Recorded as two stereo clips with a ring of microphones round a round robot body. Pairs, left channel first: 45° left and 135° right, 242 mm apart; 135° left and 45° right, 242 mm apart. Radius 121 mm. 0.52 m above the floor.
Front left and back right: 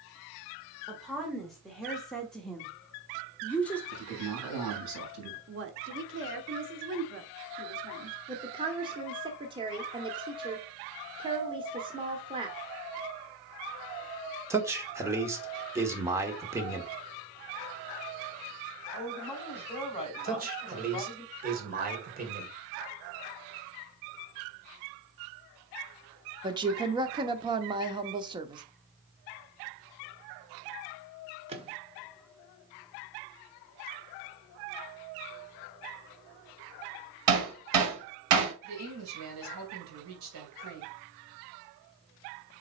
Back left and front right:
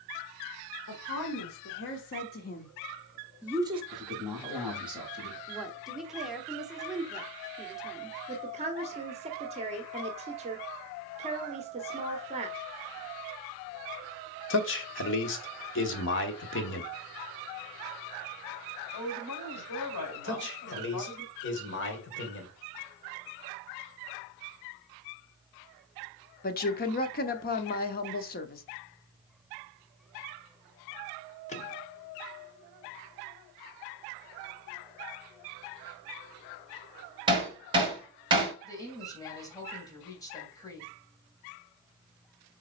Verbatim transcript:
Upon this, the hare said to him, "You just..." But he could not allow himself to be. "What do we care for Missus Winthrop?" he returned. With the congressman's secretary and the teacher, Carol leased a small flat. Such, at least, is my opinion. Such, at least, is my opinion. But you can reckon upon my humble service. The Englishman is hoping to reach that creek.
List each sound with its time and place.
0.9 s a woman speaking: 135° left, 1.9 m; by 3.8 s 30° right, 0.9 m
3.9 s a man speaking: 130° right, 4 m
5.5 s a woman speaking: 130° right, 1.5 m
8.3 s a woman speaking: 80° right, 1.0 m
14.5 s a man speaking: 150° left, 1.4 m
18.9 s a woman speaking: 110° left, 3.5 m
20.2 s a man speaking: 175° left, 2.5 m
26.4 s a woman speaking: 160° left, 0.8 m
31.5 s a microwave: 175° left, 0.9 m
37.3 s hammering: 115° right, 4 m
38.6 s a woman speaking: 150° right, 3 m